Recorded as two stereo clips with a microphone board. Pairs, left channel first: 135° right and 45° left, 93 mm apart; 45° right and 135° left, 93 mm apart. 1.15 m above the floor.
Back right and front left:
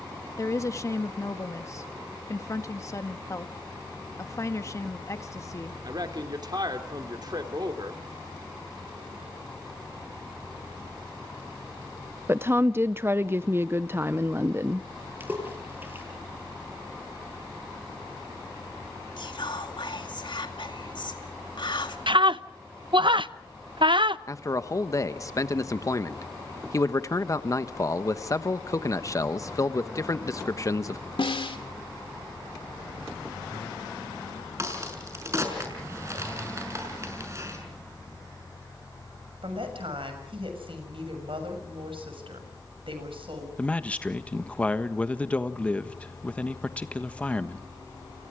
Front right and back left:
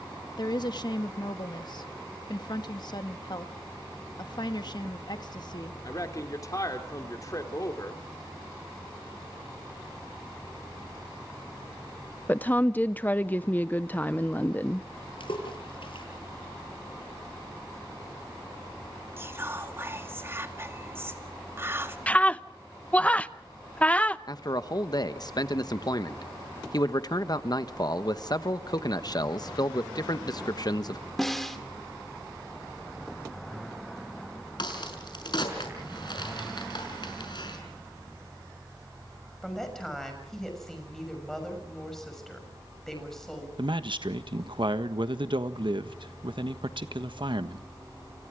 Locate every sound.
0.4 s a woman speaking: 80° right, 1.5 m
5.8 s a man speaking: 5° left, 2.5 m
12.3 s a woman speaking: 10° left, 0.5 m
15.2 s a splash: 25° right, 7 m
19.2 s whispering: 160° right, 2.5 m
22.1 s a scream: 30° left, 0.8 m
24.3 s a man speaking: 85° right, 1.1 m
31.2 s a snare drum: 130° right, 2 m
34.6 s a crack: 10° right, 5.5 m
39.4 s a woman speaking: 40° left, 6.5 m
43.6 s a man speaking: 150° left, 1.5 m